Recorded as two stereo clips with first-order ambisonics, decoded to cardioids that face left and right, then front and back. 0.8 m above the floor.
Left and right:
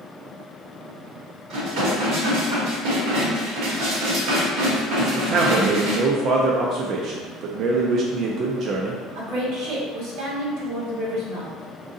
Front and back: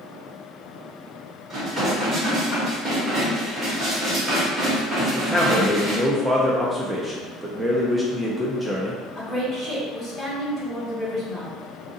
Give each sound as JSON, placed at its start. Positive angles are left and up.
{"t": 1.5, "sound": "dishes clattering", "azimuth_deg": -105, "distance_m": 2.0}
{"t": 5.0, "sound": "a man speaking", "azimuth_deg": -100, "distance_m": 0.5}
{"t": 9.2, "sound": "a woman speaking", "azimuth_deg": -85, "distance_m": 1.8}